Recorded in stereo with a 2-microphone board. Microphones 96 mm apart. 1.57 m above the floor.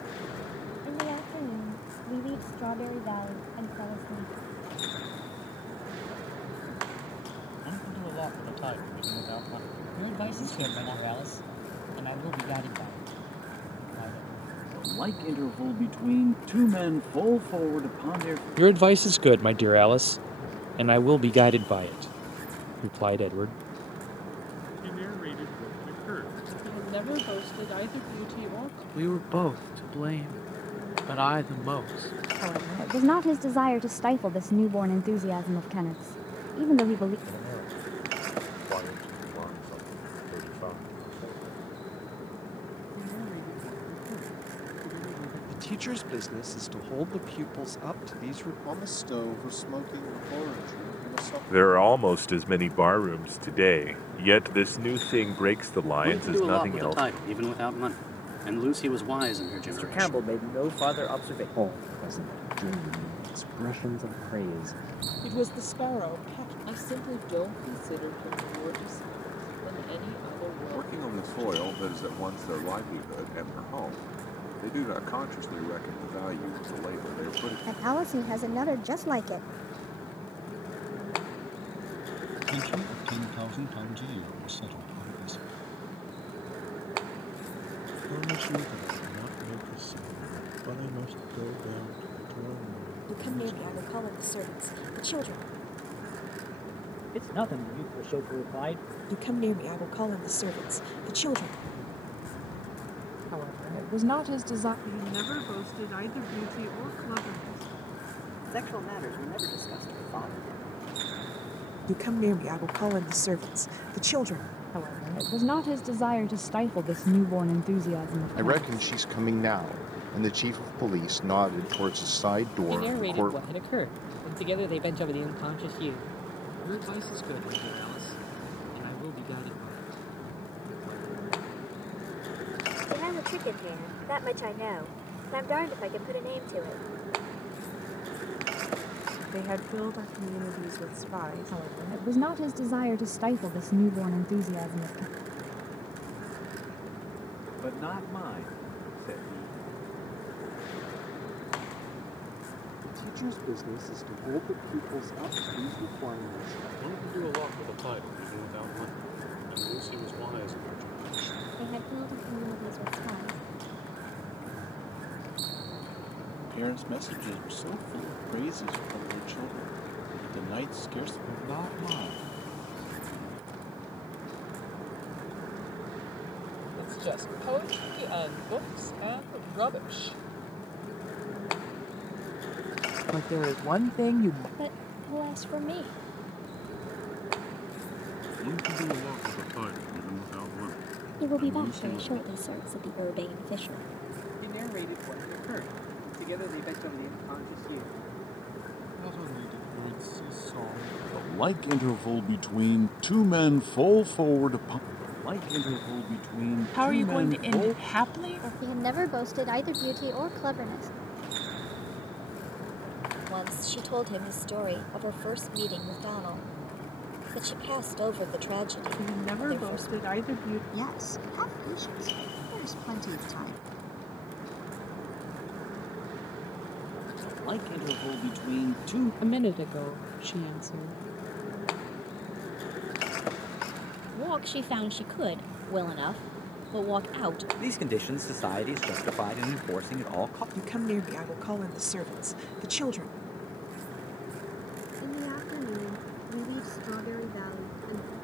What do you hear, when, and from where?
0.8 s a woman speaking: 75° left (ahead or behind)
7.6 s a man speaking: 75° left (ahead or behind)
10.0 s a man speaking: 80° left
14.7 s a man speaking: 20° right (ahead or behind)
18.6 s a man speaking: 75° right (ahead or behind)
24.8 s a man speaking: 10° left (ahead or behind)
26.6 s a woman speaking: 65° left (ahead or behind)
28.9 s a woman speaking: 15° left (ahead or behind)
32.4 s a woman speaking: 5° right (ahead or behind)
37.3 s a man speaking: 70° left (ahead or behind)
43.0 s a man speaking: 35° left (ahead or behind)
45.5 s a man speaking: centre (ahead or behind)
48.6 s a man speaking: 45° left (ahead or behind)
51.5 s a man speaking: 20° left (ahead or behind)
56.0 s a man speaking: centre (ahead or behind)
59.7 s a man speaking: 20° left (ahead or behind)
61.6 s a man speaking: 45° right (ahead or behind)
65.2 s a woman speaking: 75° left (ahead or behind)
66.7 s a woman speaking: 80° left
70.7 s a man speaking: 35° left (ahead or behind)
77.7 s a woman speaking: 35° right (ahead or behind)
82.5 s a man speaking: 90° right
87.8 s a man speaking: 80° right
93.1 s a woman speaking: 55° left (ahead or behind)
97.1 s a man speaking: 15° left (ahead or behind)
99.1 s a woman speaking: 70° left (ahead or behind)
103.3 s a woman speaking: 45° right (ahead or behind)
104.8 s a woman speaking: 25° left (ahead or behind)
108.5 s a man speaking: 20° left (ahead or behind)
111.9 s a woman speaking: 30° right (ahead or behind)
114.7 s a woman speaking: 5° left (ahead or behind)
118.4 s a man speaking: 40° right (ahead or behind)
122.7 s a man speaking: 65° left (ahead or behind)
126.6 s a man speaking: 55° left (ahead or behind)
132.9 s a woman speaking: 25° right (ahead or behind)
139.3 s a woman speaking: 25° right (ahead or behind)
141.5 s a woman speaking: 35° right (ahead or behind)
147.6 s a man speaking: 25° left (ahead or behind)
152.8 s a man speaking: 45° right (ahead or behind)
156.8 s a man speaking: 80° right
161.6 s a woman speaking: 70° right (ahead or behind)
166.4 s a man speaking: 80° left
171.3 s a man speaking: 55° left (ahead or behind)
176.8 s a woman speaking: 60° right (ahead or behind)
183.1 s a woman speaking: 30° left (ahead or behind)
184.6 s a woman speaking: 75° right (ahead or behind)
188.4 s a man speaking: 5° right (ahead or behind)
191.2 s a woman speaking: 75° left (ahead or behind)
194.4 s a man speaking: 35° left (ahead or behind)
199.0 s a man speaking: 70° right (ahead or behind)
201.0 s a man speaking: 55° left (ahead or behind)
204.9 s a man speaking: 20° left (ahead or behind)
206.7 s a woman speaking: 5° left (ahead or behind)
208.6 s a woman speaking: 35° right (ahead or behind)
213.3 s a woman speaking: 70° right (ahead or behind)
219.0 s a woman speaking: 25° left (ahead or behind)
220.7 s a woman speaking: 40° left (ahead or behind)
227.2 s a man speaking: 80° left
229.2 s a woman speaking: 75° left (ahead or behind)
234.1 s a woman speaking: 65° right (ahead or behind)
237.6 s a man speaking: 20° left (ahead or behind)
240.6 s a woman speaking: 5° right (ahead or behind)
245.0 s a woman speaking: 40° left (ahead or behind)